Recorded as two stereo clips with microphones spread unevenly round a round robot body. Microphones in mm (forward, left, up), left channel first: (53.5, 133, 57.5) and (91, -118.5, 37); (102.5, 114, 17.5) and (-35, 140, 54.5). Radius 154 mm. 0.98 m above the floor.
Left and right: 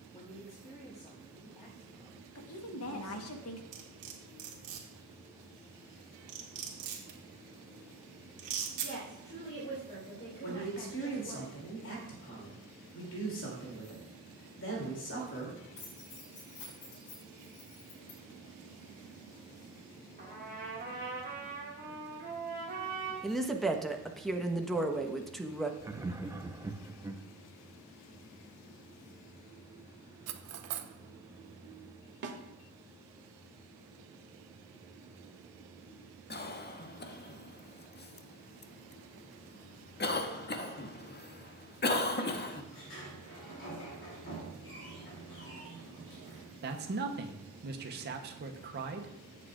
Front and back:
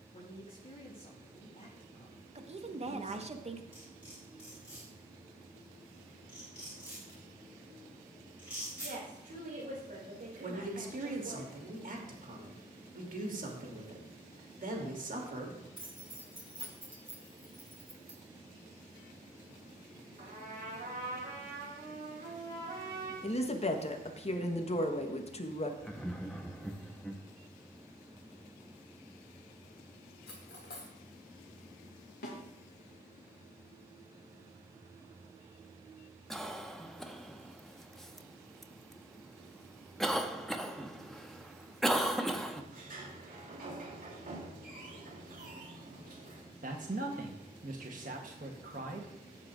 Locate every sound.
0.1 s a man speaking: 35° left, 6 m
2.4 s a woman speaking: 120° left, 1.3 m
3.7 s cutlery clinking: 95° right, 2.0 m
8.8 s a woman speaking: 165° left, 4 m
10.4 s a man speaking: 145° left, 2.5 m
15.8 s keys jangling: 115° left, 4 m
20.2 s a trumpet: 140° right, 2 m
23.2 s a woman speaking: 5° left, 1.1 m
25.8 s laughter: 40° right, 0.9 m
30.3 s cutlery clinking: 60° right, 0.9 m
32.2 s a snare drum: 35° right, 1.1 m
36.3 s a cough: 60° left, 1.1 m
42.7 s a sliding door: 150° left, 3 m
46.6 s a man speaking: 135° right, 0.9 m